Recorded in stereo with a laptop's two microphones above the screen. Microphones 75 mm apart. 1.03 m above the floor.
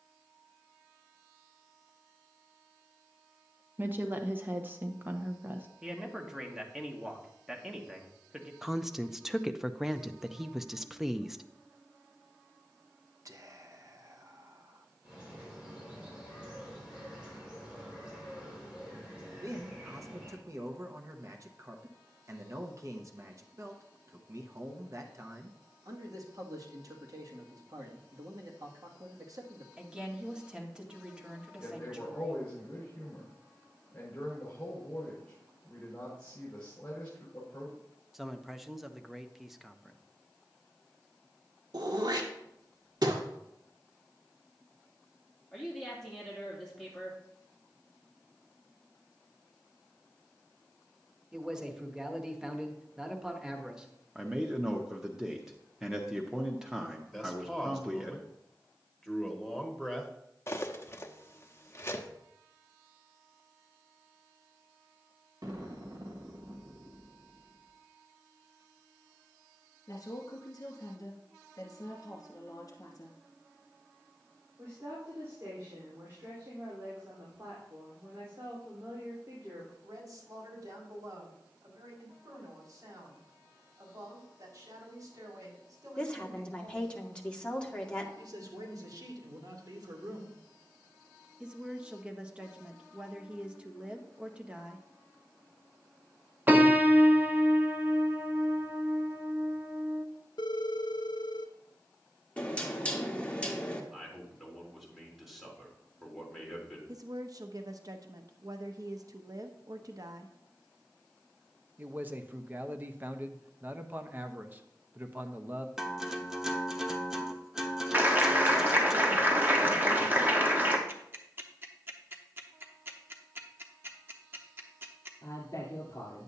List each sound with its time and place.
3.8 s a woman speaking: 25° right (ahead or behind), 0.9 m
5.8 s a man speaking: 10° right (ahead or behind), 1.7 m
8.6 s a woman speaking: 5° right (ahead or behind), 0.5 m
13.2 s whispering: 50° right (ahead or behind), 1.0 m
15.0 s a bird: 15° right (ahead or behind), 5 m
19.4 s a man speaking: 45° right (ahead or behind), 0.9 m
25.9 s a man speaking: 50° right (ahead or behind), 1.9 m
29.8 s a woman speaking: 10° right (ahead or behind), 2.5 m
31.6 s a man speaking: 20° left (ahead or behind), 5 m
38.1 s a man speaking: 5° right (ahead or behind), 0.8 m
41.7 s throat clearing: 70° right (ahead or behind), 1.2 m
45.5 s a woman speaking: 5° left (ahead or behind), 2.5 m
51.3 s a man speaking: 10° right (ahead or behind), 0.9 m
54.1 s a man speaking: 5° right (ahead or behind), 0.6 m
57.1 s a man speaking: centre (ahead or behind), 1.0 m
60.5 s cutlery clinking: 35° left (ahead or behind), 0.9 m
65.4 s an explosion: 60° right (ahead or behind), 1.5 m
69.9 s a woman speaking: 55° left (ahead or behind), 1.9 m
74.6 s a woman speaking: 40° right (ahead or behind), 4 m
79.8 s a woman speaking: 50° right (ahead or behind), 5 m
86.0 s a woman speaking: 15° left (ahead or behind), 1.9 m
88.2 s a man speaking: 60° right (ahead or behind), 3 m
91.4 s a woman speaking: 15° right (ahead or behind), 1.4 m
96.5 s a piano: 25° right (ahead or behind), 0.6 m
100.4 s a phone ringing: 90° left, 0.5 m
102.4 s knocking: 15° left (ahead or behind), 1.5 m
103.9 s a man speaking: centre (ahead or behind), 3.5 m
106.9 s a woman speaking: 55° right (ahead or behind), 0.7 m
111.8 s a man speaking: 25° right (ahead or behind), 0.9 m
115.8 s a guitar: 5° right (ahead or behind), 1.0 m
117.9 s a clap: 25° right (ahead or behind), 1.4 m
120.9 s ticking: 30° right (ahead or behind), 1.0 m
125.2 s a man speaking: 45° left (ahead or behind), 3 m